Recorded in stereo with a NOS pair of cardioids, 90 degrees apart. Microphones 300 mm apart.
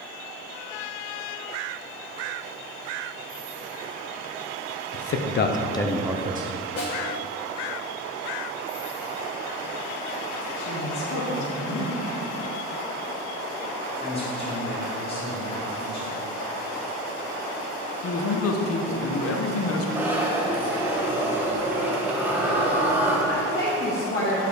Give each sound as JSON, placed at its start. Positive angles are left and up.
{"t": 4.9, "sound": "a man speaking", "azimuth_deg": 55, "distance_m": 0.8}
{"t": 6.8, "sound": "a snare drum", "azimuth_deg": 50, "distance_m": 1.8}
{"t": 10.6, "sound": "a woman speaking", "azimuth_deg": 65, "distance_m": 1.9}
{"t": 14.0, "sound": "a man speaking", "azimuth_deg": 30, "distance_m": 2.0}
{"t": 18.0, "sound": "a man speaking", "azimuth_deg": 55, "distance_m": 0.8}
{"t": 20.0, "sound": "a zipper", "azimuth_deg": -5, "distance_m": 1.1}
{"t": 23.3, "sound": "a woman speaking", "azimuth_deg": 40, "distance_m": 1.3}